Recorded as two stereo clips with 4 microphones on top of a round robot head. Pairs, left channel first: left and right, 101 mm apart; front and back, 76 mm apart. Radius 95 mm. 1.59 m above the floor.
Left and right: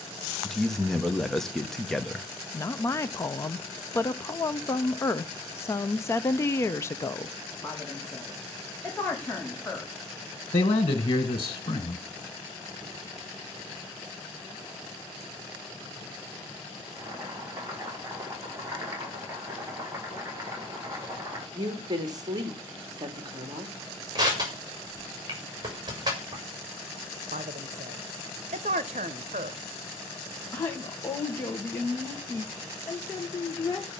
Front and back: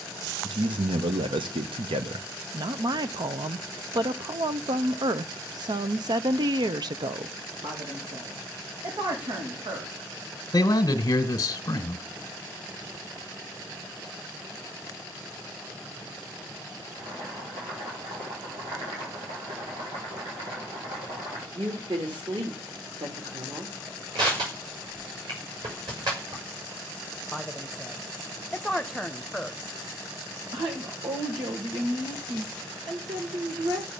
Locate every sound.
0.4 s a man speaking: 175° left, 1.4 m
2.5 s a woman speaking: 155° left, 0.7 m
7.6 s a woman speaking: 165° left, 5 m
10.5 s a man speaking: 40° left, 1.4 m
16.8 s boiling: 155° right, 6.5 m
21.6 s a woman speaking: 140° right, 3 m
24.1 s crushing: 140° right, 6.5 m
27.3 s a woman speaking: 90° right, 0.8 m
30.5 s a woman speaking: 155° left, 2 m